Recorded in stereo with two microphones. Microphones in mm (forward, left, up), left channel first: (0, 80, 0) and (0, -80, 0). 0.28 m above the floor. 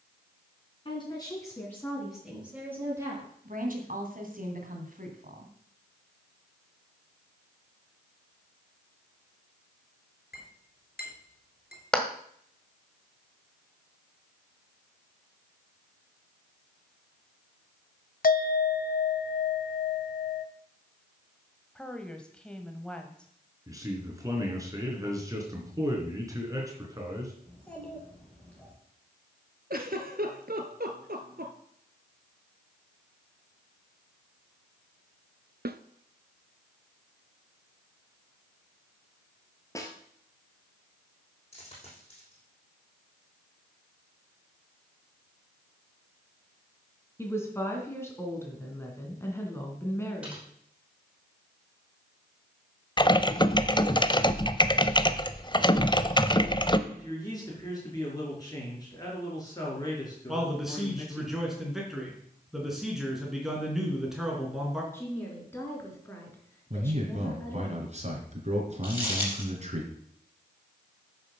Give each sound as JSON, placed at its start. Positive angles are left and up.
{"t": 0.8, "sound": "a woman speaking", "side_deg": 30, "distance_m": 3.0}
{"t": 3.5, "sound": "a woman speaking", "side_deg": -60, "distance_m": 2.5}
{"t": 10.3, "sound": "a clink", "side_deg": 75, "distance_m": 3.5}
{"t": 11.9, "sound": "a clap", "side_deg": 5, "distance_m": 1.4}
{"t": 18.2, "sound": "a bell", "side_deg": 65, "distance_m": 0.6}
{"t": 21.8, "sound": "a woman speaking", "side_deg": 5, "distance_m": 1.2}
{"t": 23.7, "sound": "a man speaking", "side_deg": -20, "distance_m": 3.5}
{"t": 27.5, "sound": "a child speaking", "side_deg": 10, "distance_m": 4.5}
{"t": 29.7, "sound": "a giggle", "side_deg": -70, "distance_m": 1.4}
{"t": 35.6, "sound": "a snare drum", "side_deg": -80, "distance_m": 0.6}
{"t": 39.8, "sound": "a snare drum", "side_deg": 20, "distance_m": 2.0}
{"t": 41.5, "sound": "a dropped coin", "side_deg": 40, "distance_m": 5.5}
{"t": 47.2, "sound": "a woman speaking", "side_deg": 15, "distance_m": 3.0}
{"t": 50.2, "sound": "typing on a keyboard", "side_deg": -5, "distance_m": 5.0}
{"t": 53.0, "sound": "typing on a keyboard", "side_deg": 30, "distance_m": 0.6}
{"t": 56.9, "sound": "a man speaking", "side_deg": 25, "distance_m": 5.0}
{"t": 60.3, "sound": "a man speaking", "side_deg": 0, "distance_m": 3.5}
{"t": 64.9, "sound": "a woman speaking", "side_deg": 15, "distance_m": 4.0}
{"t": 66.7, "sound": "a man speaking", "side_deg": -45, "distance_m": 3.0}
{"t": 68.8, "sound": "crumpling", "side_deg": -10, "distance_m": 5.5}